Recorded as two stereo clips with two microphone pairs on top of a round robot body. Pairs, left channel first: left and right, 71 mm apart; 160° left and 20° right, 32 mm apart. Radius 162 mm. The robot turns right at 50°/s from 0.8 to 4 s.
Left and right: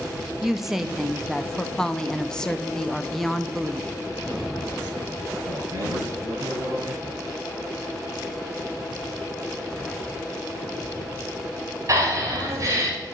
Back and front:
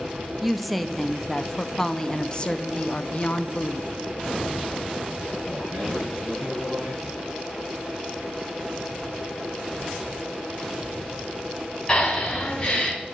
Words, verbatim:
You say things that for folly and absurdity are beyond belief.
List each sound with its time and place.
0.4 s a woman speaking: 20° left, 1.2 m; by 3.9 s 175° left, 1.2 m
5.5 s a man speaking: 60° right, 8 m
11.9 s breathing: 135° right, 2.5 m